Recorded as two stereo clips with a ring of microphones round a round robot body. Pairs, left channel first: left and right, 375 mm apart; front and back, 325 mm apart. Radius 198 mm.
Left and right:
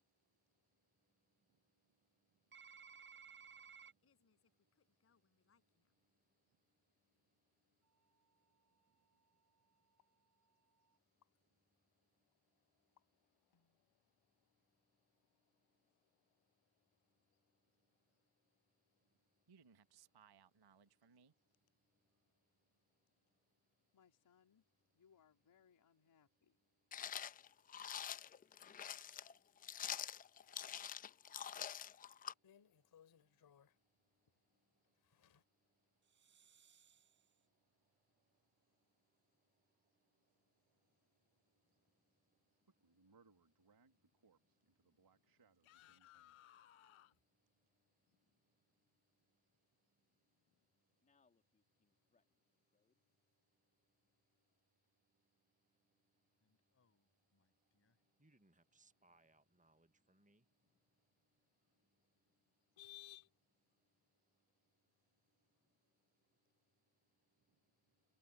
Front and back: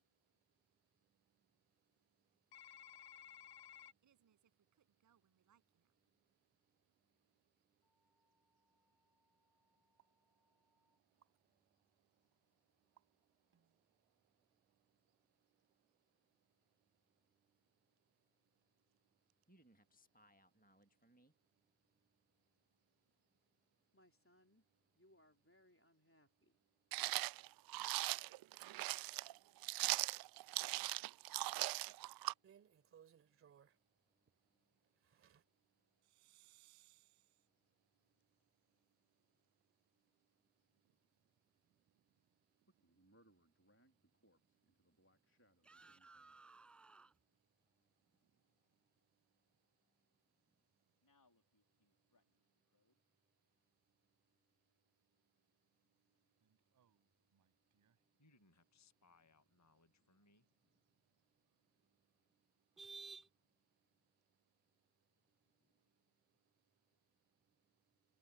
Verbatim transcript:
It isn't as if we couldn't go when we like enough. You didn't have to spy out knowledge from me. My son, you are very unhappy. In and closing a drawer. Quickly, the murderer dragged the corpse into the black shadow of the hidden cave. Now look who's being threatened, Claude. And oh, my dear. You didn't have to spy out knowledge from me.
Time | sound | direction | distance
2.5 | typing on a keyboard | 30° right | ?
4.0 | a woman speaking | 145° left | ?
7.8 | a flute | 40° right | ?
10.0 | a pop | 135° left | ?
13.5 | a snare drum | 125° left | ?
19.5 | a man speaking | 65° right | ?
23.9 | a woman speaking | 50° left | ?
26.9 | chewing | 160° left | ?
32.4 | a drawer | 130° left | ?
36.0 | a hiss | 150° right | ?
42.7 | a man speaking | 55° right | ?
45.6 | a shout | 85° left | ?
51.0 | a man speaking | 20° left | ?
56.4 | a man speaking | 145° left | ?
58.2 | a man speaking | 25° right | ?
62.8 | a car horn | 90° left | ?